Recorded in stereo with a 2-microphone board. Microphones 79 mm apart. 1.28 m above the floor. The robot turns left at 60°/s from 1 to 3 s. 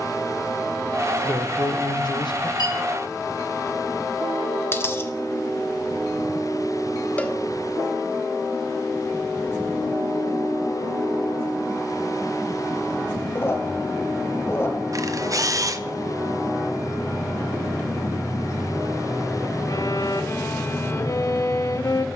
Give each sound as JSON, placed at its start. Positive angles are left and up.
{"t": 1.2, "sound": "a man speaking", "azimuth_deg": 150, "distance_m": 1.0}
{"t": 2.6, "sound": "a clink", "side_deg": 75, "distance_m": 5.0}
{"t": 4.7, "sound": "a dropped coin", "side_deg": 30, "distance_m": 1.1}
{"t": 7.2, "sound": "a cowbell", "side_deg": 20, "distance_m": 1.1}
{"t": 13.3, "sound": "a squeak", "side_deg": 30, "distance_m": 1.4}
{"t": 14.9, "sound": "a camera shutter", "side_deg": -50, "distance_m": 0.7}
{"t": 19.7, "sound": "a violin", "side_deg": 45, "distance_m": 0.8}